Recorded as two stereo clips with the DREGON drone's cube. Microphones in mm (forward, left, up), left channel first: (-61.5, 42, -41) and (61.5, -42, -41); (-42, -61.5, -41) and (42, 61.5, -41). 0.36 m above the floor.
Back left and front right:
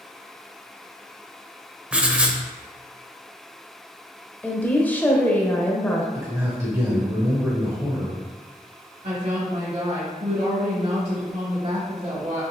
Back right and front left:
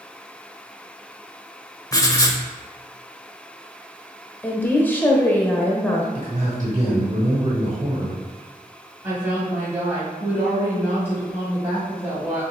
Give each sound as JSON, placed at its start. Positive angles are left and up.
{"t": 1.9, "sound": "writing", "azimuth_deg": -110, "distance_m": 0.6}
{"t": 4.4, "sound": "a woman speaking", "azimuth_deg": -165, "distance_m": 0.8}
{"t": 6.2, "sound": "a man speaking", "azimuth_deg": 20, "distance_m": 1.5}
{"t": 9.0, "sound": "a woman speaking", "azimuth_deg": -20, "distance_m": 1.7}